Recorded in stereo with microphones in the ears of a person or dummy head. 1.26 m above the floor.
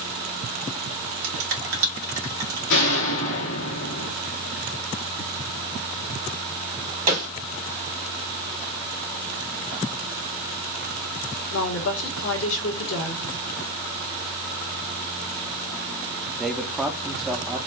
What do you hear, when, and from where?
1.2 s a finger snap: 85° right, 2 m
2.7 s a door slam: 70° left (ahead or behind), 1.3 m
7.1 s a snare drum: 40° right (ahead or behind), 1.8 m
11.5 s a woman speaking: 75° left (ahead or behind), 1.3 m
16.4 s a man speaking: 5° right (ahead or behind), 0.6 m